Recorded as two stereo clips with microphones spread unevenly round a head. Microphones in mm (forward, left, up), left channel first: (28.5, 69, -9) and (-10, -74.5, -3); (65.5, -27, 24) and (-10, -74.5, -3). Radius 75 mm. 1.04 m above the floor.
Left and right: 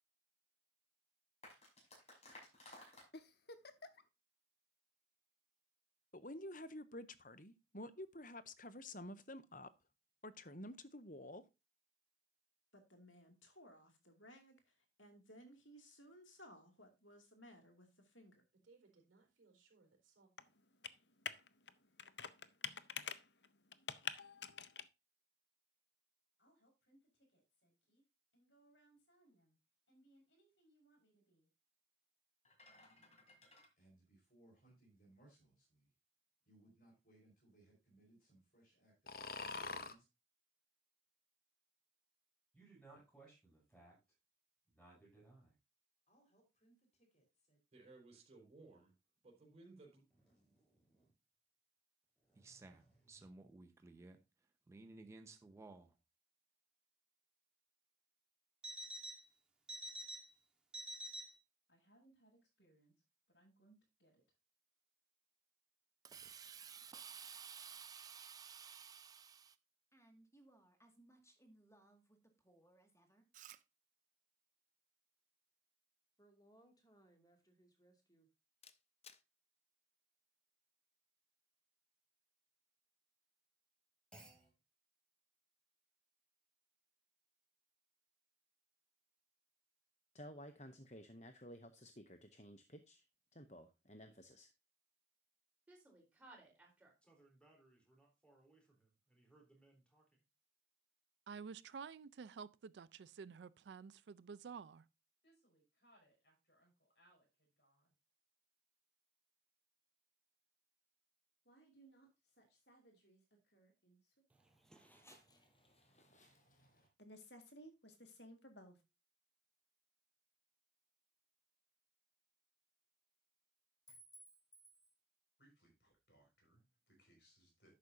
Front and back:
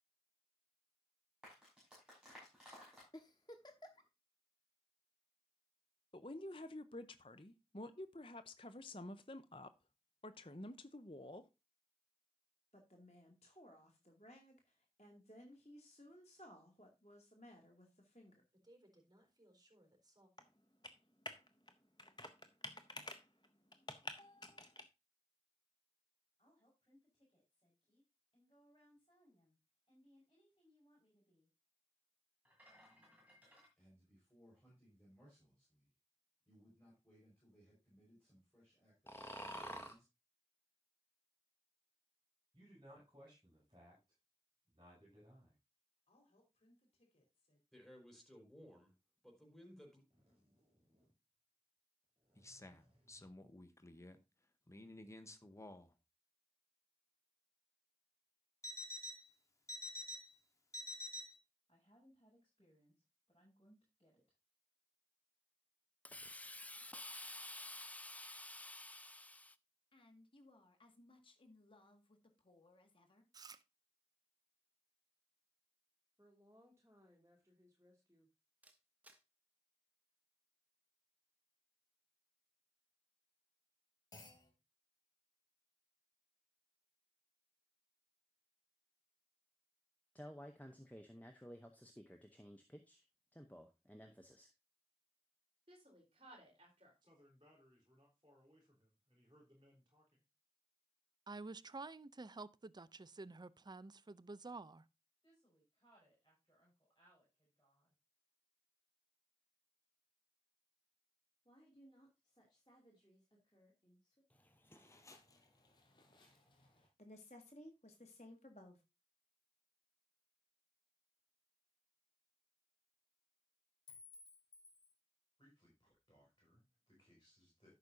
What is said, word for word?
But when you have your bridge party, won't you perhaps cover some of them up or turn them to the wall? But the man tore off the rag, and then he soon saw what was the matter with the finger. But David did not feel sure that Saul... I'll help print the tickets, said Keith, and go around selling them, and be in anything you want me to be. And before hunting them mercilessly, you would not wait until they had committed some fresh act of violence. You do not question the fact, neither did I. I'll help print the tickets, said Keith. The air was still warm, but the wind that... He sat, somewhat weakly yet, leaning against the wall. I haven't had experience, but I'm going to get it. And you are as much in love with the poor as ever? For a long time after his rescue. Cell-wide concentration naturally helps the speaker to change pitch, tempo, and emphasis. Thistly caught it after... Southern batteries were not far away from him, and he heard the men talking. I was trying to help the Duchess in her plans for the bazaar. Thistly caught it after Uncle Alec had gone. Why do not such savageries occur in Switzerland? The necessity was the same for both. Briefly put, Doctor, the cases that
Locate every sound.
1.4 s a clap: 125° left, 5.5 m
3.1 s a giggle: 75° left, 0.9 m
6.1 s a woman speaking: 75° left, 0.7 m
12.7 s a woman speaking: 80° left, 2.5 m
18.5 s a woman speaking: 105° right, 4 m
20.4 s typing on a keyboard: 95° left, 0.5 m
26.4 s a woman speaking: 90° left, 5 m
32.5 s a rattle: 125° left, 1.8 m
33.8 s a man speaking: 110° left, 4.5 m
39.1 s snoring: 110° left, 0.7 m
42.5 s a man speaking: 160° left, 6 m
46.1 s a woman speaking: 30° left, 4.5 m
47.7 s a man speaking: 55° right, 4.5 m
50.1 s a zipper: 155° left, 6 m
52.4 s a man speaking: 35° right, 1.0 m
58.6 s an alarm clock: 20° right, 1.4 m
61.7 s a woman speaking: 95° left, 6.5 m
66.0 s a hiss: 40° right, 0.5 m
69.9 s a woman speaking: 5° left, 2 m
73.3 s chewing: 140° right, 0.6 m
76.2 s a woman speaking: 140° left, 2.5 m
78.6 s a camera shutter: 120° left, 0.6 m
84.1 s a clunk: 10° right, 3.5 m
90.2 s a man speaking: 115° left, 0.7 m
95.7 s a woman speaking: 170° left, 4 m
97.0 s a man speaking: 160° left, 3.5 m
101.3 s a woman speaking: 120° right, 0.6 m
105.2 s a woman speaking: 100° left, 6 m
111.5 s a woman speaking: 95° left, 2.5 m
114.3 s footsteps: 30° right, 1.8 m; by 116.9 s 50° left, 2.5 m
117.0 s a woman speaking: 65° left, 2.0 m
123.9 s a clink: 5° left, 5 m
125.4 s a man speaking: 95° left, 5.5 m